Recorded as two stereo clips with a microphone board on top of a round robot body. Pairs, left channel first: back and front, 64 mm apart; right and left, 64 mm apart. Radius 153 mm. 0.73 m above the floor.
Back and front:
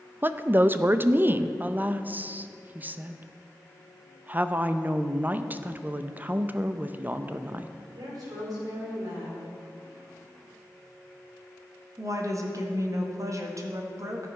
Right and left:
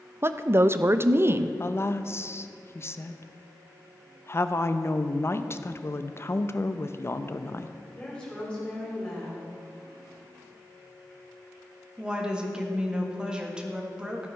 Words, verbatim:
What could those words mean? "Alas," he said, "have I no knight that will encounter with yonder knight?" Nurse Rosemary laughed. "Why does it give me no pleasure to have broke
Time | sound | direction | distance
0.2 | a woman speaking | 50° left | 0.6 m
1.6 | a woman speaking | 55° right | 0.7 m
8.0 | a woman speaking | 15° right | 4.5 m
12.0 | a woman speaking | 15° left | 1.8 m